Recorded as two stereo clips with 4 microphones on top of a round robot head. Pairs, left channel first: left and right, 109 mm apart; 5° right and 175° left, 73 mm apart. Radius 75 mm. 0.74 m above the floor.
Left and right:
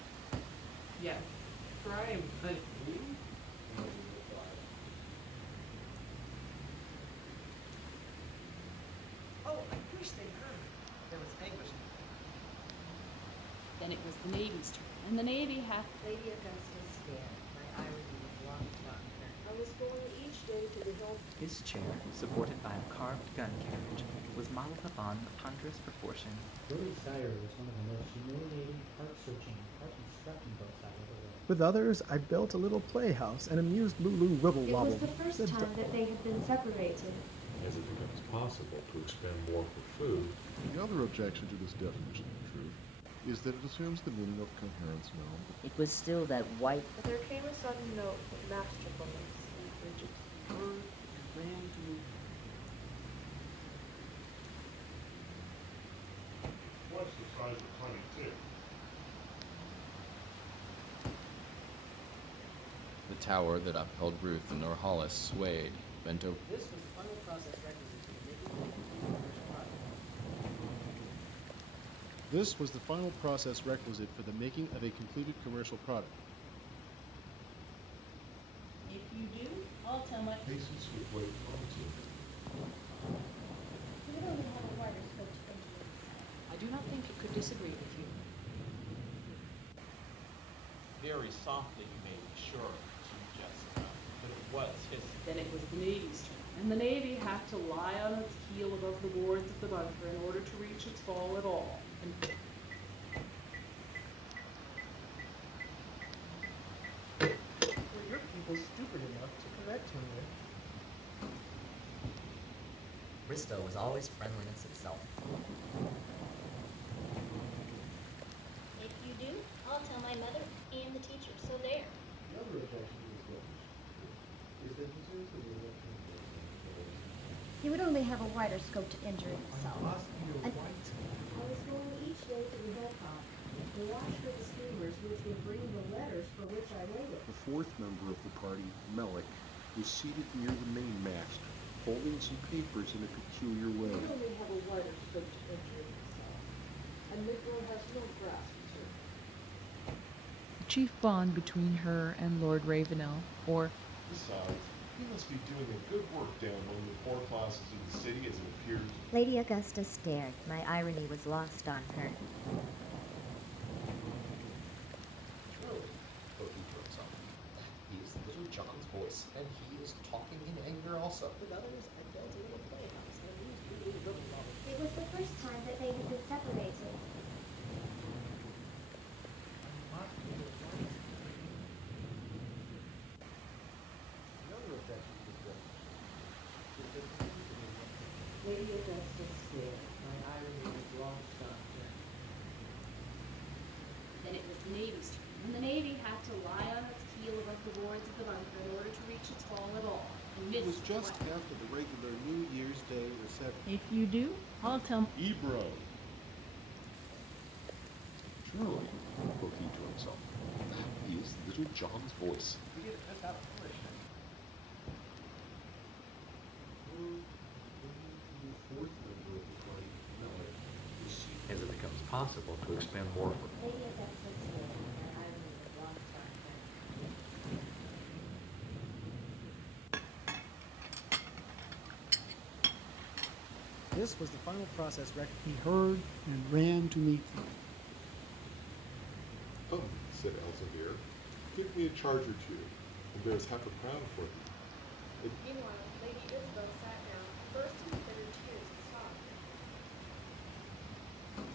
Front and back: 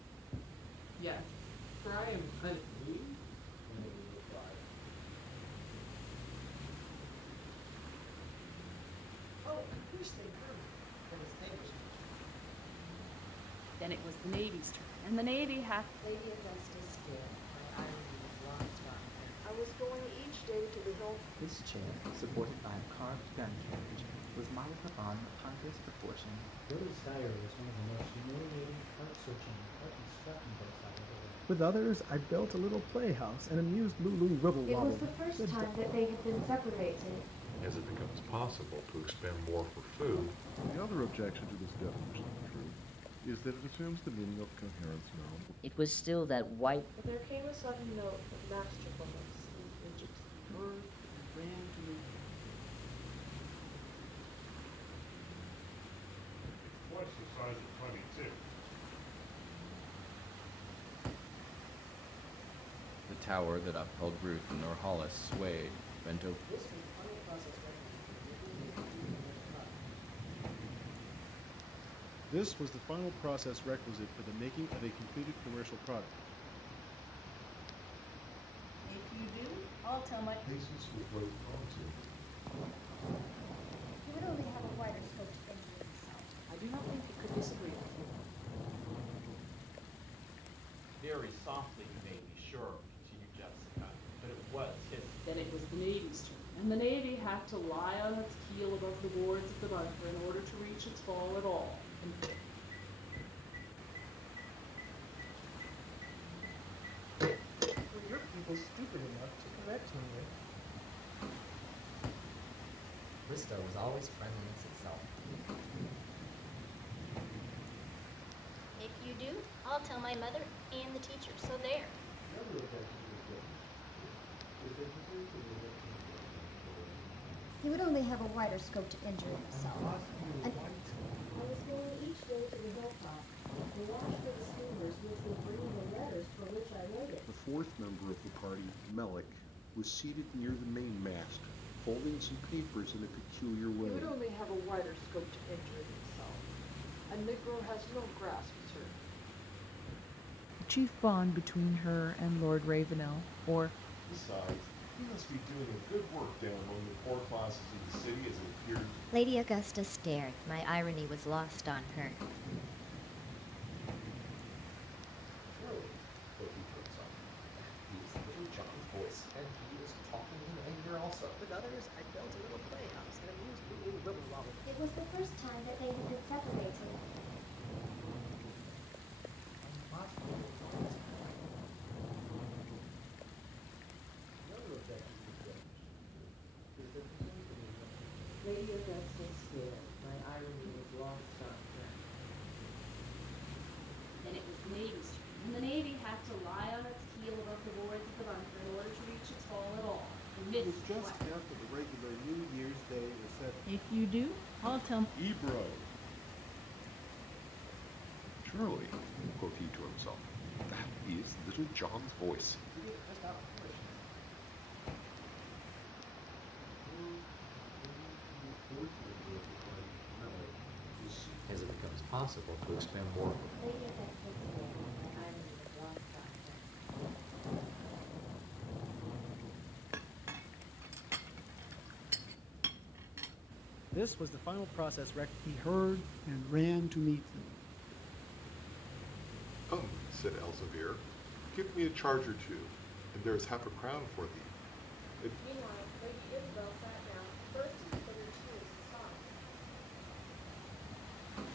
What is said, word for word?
Yeah. Try and hunt me. No, we'll try it. Oh, I wish they'd come. There was anguish. Then it was the Navy's turn, and the Navy hath Lady Augustus dead, by Irene of Landsbach. I was going each day to the hill. His chair, supported by a carved gun carriage, was modeled upon a ponderous proportion. Billy's sire was one of the most humiliating, heart-searching, heart-instructing books I've ever read. With others, I built a little playhouse and amused Lulu Wibble-Wobble. It was the first time that they had been separated. As it becomes possible to expend more for food. The other objection to this definition of truth is that it assumes the meaning of coherence known. It was still that white. But there came a sudden note of masterfulness in Bridget. He heard and ran to meet her. It's twice the size of Tiny Tim. The tower that upheld Ruth and Norhalis swayed, bent over. This was the final process requisite to admit Louis to the Universal Project. This was the final process requisite for the making of a completed commercial product. If you do, I'll tell my patients with what it's gone to. It would only have a wider scope to things being said. I do not think it could disagree with you. Very softly, you may be sure, continued Jessica, but it was hissing. Then it was the Navy's turn, and the Navy had to lie on its keel above the boards of the bunker in order to reach its fall at all. And were your people stupid enough to correct him with? Bristow was always friendliness itself. If you do, I'll tell my mother and the teacher, so there. The other objection to this definition of truth is that it assumes the meaning of coherence known to the rest of the text. He would only have a wider scope to injure himself. A osteo-white spine. I was going each day to the hilltop to watch for the steamers which would bring the letters for which I waited. The fourth member of the party, Melik, was seated near the mainmast, holding some papers in a peculiar way. He would only have a wider scope to injure himself. A Negro has no grasp, sir. The chief bond between her and Lord Ravenel, or... Besides, he must be doing a good work down among the poor classes of the city, as it appears. Lady Augusta stared. My irony was lost on her. True, quickly joked Simon. That is Little John's voice, and he is talking in anger also. With others, I built a little playhouse and amused Lulu Wibble-Wobble. It was the first time that they had been separated. I must be a white spine. The other objection to this definition of truth is that it assumes the meaning of coherence. Lady Augusta stared. My irony was lost on her. Then it was the Navy's turn, and the Navy had to lie on its keel above the boards of the bunker in order to reach its fall at all. And it was just twice. After the regular New Year's Day reception. If you do, I'll tell... Ebro. Truly, quoth he to himself, that is Little John's voice. He did it just out of foolishness. He heard and ran to meet the fourth member of the party, Melik, was seated... As it becomes possible to expend more for... Lady Augusta stared. My irony was lost on her. This was the final process rec... He heard and ran to meet him. Come, said Elzevir, give me a charge or two, and there's half a crown for thee. It... Meanwhile, Lady Isabel sat down and burst into bitter tears and sobbed.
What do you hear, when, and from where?
1.0 s a woman speaking: 5° left, 8.5 m
2.7 s a man speaking: 45° right, 10 m
9.4 s a man speaking: 165° right, 4 m
13.8 s a woman speaking: 115° left, 1.3 m
16.0 s a woman speaking: 10° left, 3 m
19.4 s a woman speaking: 65° left, 3 m
21.4 s a man speaking: 175° left, 1.3 m
26.7 s a man speaking: 15° right, 2.5 m
31.5 s a man speaking: 140° right, 0.6 m
34.7 s a woman speaking: 110° right, 7.5 m
37.6 s a man speaking: 105° left, 3 m
40.7 s a man speaking: 65° right, 0.6 m
45.6 s a man speaking: 50° left, 0.9 m
47.0 s a woman speaking: 160° right, 3.5 m
50.3 s a man speaking: 140° right, 1.3 m
56.6 s a man speaking: 40° right, 7.5 m
63.1 s a man speaking: 115° right, 0.9 m
66.5 s a man speaking: 165° right, 3 m
72.3 s a man speaking: 105° right, 0.6 m
78.9 s a woman speaking: 45° left, 5 m
80.5 s a man speaking: 35° right, 4.5 m
84.1 s a woman speaking: 40° left, 5 m
86.5 s a woman speaking: 130° right, 2.0 m
91.0 s a woman speaking: 120° right, 2.5 m
95.3 s a woman speaking: straight ahead, 2 m
102.2 s an alarm: 165° right, 3 m
107.9 s a woman speaking: 145° left, 4 m
113.3 s a man speaking: straight behind, 3 m
118.8 s a woman speaking: 90° left, 3 m
122.3 s a man speaking: 45° right, 4.5 m
127.6 s a woman speaking: 15° right, 1.3 m
129.5 s a man speaking: 105° right, 4.5 m
131.3 s a woman speaking: 20° right, 8.5 m
137.3 s a man speaking: 35° right, 1.1 m
143.8 s a woman speaking: 65° left, 2.5 m
150.6 s a woman speaking: 10° right, 0.5 m
154.1 s a man speaking: 50° right, 5 m
159.1 s a woman speaking: 85° left, 0.8 m
165.5 s a man speaking: 125° right, 4 m
171.4 s a man speaking: 80° left, 2 m
174.7 s a woman speaking: 15° right, 6.5 m
179.6 s a man speaking: 10° left, 4 m
184.4 s a man speaking: 150° right, 3 m
188.4 s a woman speaking: 55° right, 2 m
194.2 s a woman speaking: 90° right, 7.5 m
200.5 s a man speaking: 120° right, 1.6 m
203.7 s a woman speaking: 145° right, 0.8 m
205.2 s a man speaking: 55° right, 1.4 m
208.4 s a man speaking: 55° left, 1.3 m
212.7 s a man speaking: 160° left, 4.5 m
216.6 s a man speaking: 10° left, 9 m
218.5 s a man speaking: 90° right, 6 m
221.5 s a man speaking: 165° left, 2.5 m
223.6 s a woman speaking: 120° right, 5 m
229.9 s a clink: 150° right, 0.5 m
233.9 s a man speaking: 45° left, 0.6 m
235.4 s a man speaking: 95° right, 0.6 m
239.7 s a man speaking: 70° left, 2 m
245.4 s a woman speaking: 60° right, 3.5 m